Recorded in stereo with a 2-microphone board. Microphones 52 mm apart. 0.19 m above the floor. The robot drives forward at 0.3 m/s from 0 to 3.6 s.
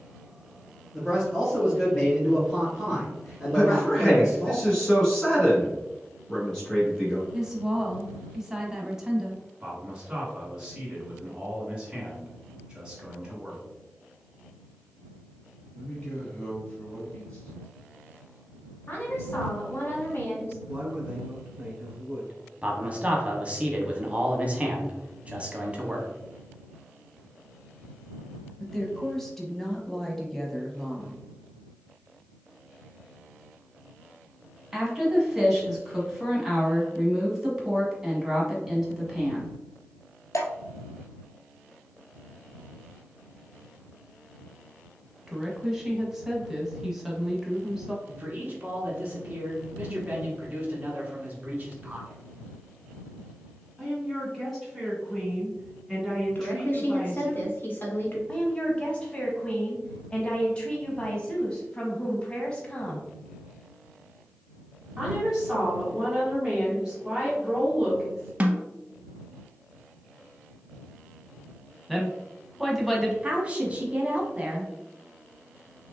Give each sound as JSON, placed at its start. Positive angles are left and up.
{"t": 0.9, "sound": "a man speaking", "side_deg": 5, "distance_m": 1.9}
{"t": 3.5, "sound": "a man speaking", "side_deg": 10, "distance_m": 2.0}
{"t": 7.3, "sound": "a woman speaking", "side_deg": -10, "distance_m": 1.1}
{"t": 9.6, "sound": "a man speaking", "side_deg": -15, "distance_m": 2.0}
{"t": 15.8, "sound": "a man speaking", "side_deg": 20, "distance_m": 1.5}
{"t": 18.9, "sound": "a woman speaking", "side_deg": 40, "distance_m": 1.9}
{"t": 20.7, "sound": "a man speaking", "side_deg": -25, "distance_m": 1.5}
{"t": 22.6, "sound": "a man speaking", "side_deg": -25, "distance_m": 1.1}
{"t": 28.6, "sound": "a woman speaking", "side_deg": 5, "distance_m": 1.0}
{"t": 34.7, "sound": "a woman speaking", "side_deg": -10, "distance_m": 1.8}
{"t": 40.3, "sound": "dripping", "side_deg": 80, "distance_m": 0.9}
{"t": 45.3, "sound": "a woman speaking", "side_deg": -5, "distance_m": 1.2}
{"t": 48.0, "sound": "a man speaking", "side_deg": -30, "distance_m": 1.7}
{"t": 53.8, "sound": "a woman speaking", "side_deg": 5, "distance_m": 2.0}
{"t": 56.4, "sound": "a woman speaking", "side_deg": 45, "distance_m": 1.4}
{"t": 58.3, "sound": "a woman speaking", "side_deg": 20, "distance_m": 1.0}
{"t": 65.0, "sound": "a woman speaking", "side_deg": -5, "distance_m": 1.7}
{"t": 68.4, "sound": "a snare drum", "side_deg": -25, "distance_m": 0.6}
{"t": 71.9, "sound": "a man speaking", "side_deg": 0, "distance_m": 1.0}
{"t": 73.2, "sound": "a woman speaking", "side_deg": -25, "distance_m": 1.2}